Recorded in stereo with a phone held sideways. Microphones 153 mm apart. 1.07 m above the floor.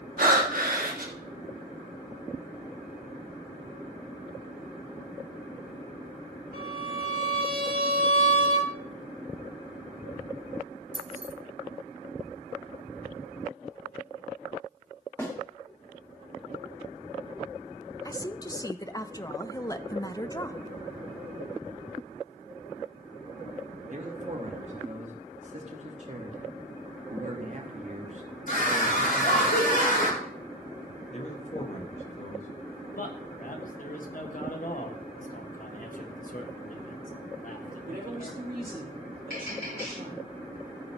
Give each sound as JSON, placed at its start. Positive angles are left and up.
{"t": 0.2, "sound": "breathing", "side_deg": -70, "distance_m": 1.5}
{"t": 6.5, "sound": "a violin", "side_deg": -75, "distance_m": 3.5}
{"t": 10.9, "sound": "keys jangling", "side_deg": -45, "distance_m": 0.9}
{"t": 15.2, "sound": "a snare drum", "side_deg": 15, "distance_m": 2.5}
{"t": 18.1, "sound": "a woman speaking", "side_deg": 25, "distance_m": 0.6}
{"t": 23.9, "sound": "a man speaking", "side_deg": -50, "distance_m": 1.6}
{"t": 28.5, "sound": "a scream", "side_deg": 65, "distance_m": 5.0}
{"t": 31.1, "sound": "a man speaking", "side_deg": 50, "distance_m": 1.7}
{"t": 33.0, "sound": "a man speaking", "side_deg": 60, "distance_m": 1.5}
{"t": 37.8, "sound": "a woman speaking", "side_deg": -80, "distance_m": 3.0}
{"t": 39.3, "sound": "tapping", "side_deg": 80, "distance_m": 7.0}